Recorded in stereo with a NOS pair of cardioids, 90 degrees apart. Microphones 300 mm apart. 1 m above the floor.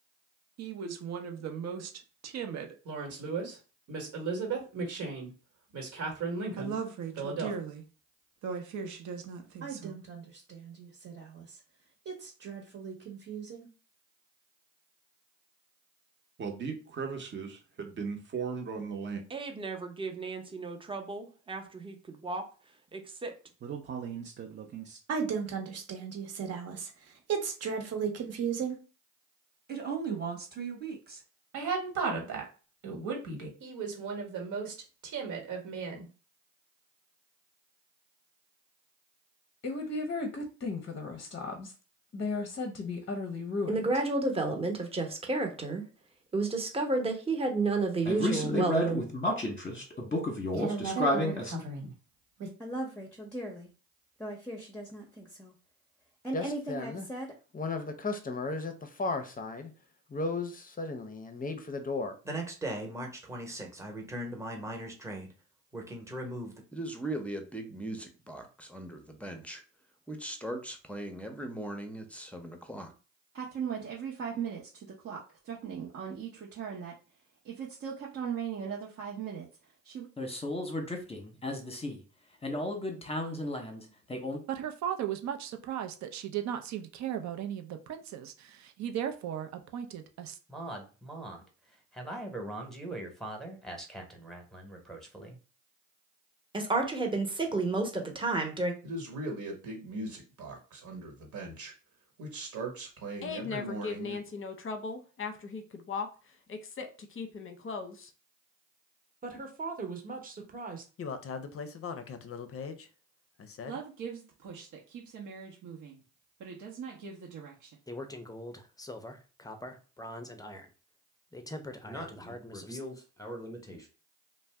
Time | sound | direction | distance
0.6 | a woman speaking | 55° right | 0.7 m
2.9 | a woman speaking | 70° right | 1.2 m
6.6 | a woman speaking | 65° right | 0.8 m
9.6 | a woman speaking | 45° right | 1.0 m
16.4 | a man speaking | 35° right | 0.8 m
19.3 | a woman speaking | 15° right | 0.7 m
23.6 | a man speaking | 35° right | 0.5 m
25.1 | a woman speaking | 55° right | 1.0 m
29.7 | a woman speaking | 30° right | 1.1 m
31.5 | a woman speaking | 65° right | 1.4 m
33.6 | a woman speaking | 70° right | 1.2 m
39.6 | a woman speaking | 35° left | 0.6 m
43.7 | a woman speaking | 20° right | 0.8 m
48.0 | a man speaking | 25° left | 0.9 m
50.5 | a woman speaking | 70° right | 1.4 m
52.6 | a woman speaking | 5° left | 0.7 m
56.3 | a man speaking | 25° left | 0.6 m
62.2 | a man speaking | 10° right | 0.9 m
66.7 | a man speaking | 5° left | 0.6 m
73.3 | a woman speaking | 50° right | 0.8 m
80.2 | a man speaking | 20° left | 0.8 m
84.5 | a woman speaking | 65° right | 0.6 m
90.5 | a man speaking | straight ahead | 1.0 m
96.5 | a woman speaking | 15° right | 0.9 m
98.8 | a man speaking | 70° right | 1.3 m
103.2 | a woman speaking | 40° left | 0.7 m
109.2 | a woman speaking | 30° right | 0.9 m
111.0 | a man speaking | 50° left | 0.5 m
113.7 | a woman speaking | 70° right | 0.8 m
117.9 | a man speaking | 10° left | 0.5 m
121.8 | a man speaking | 10° left | 1.0 m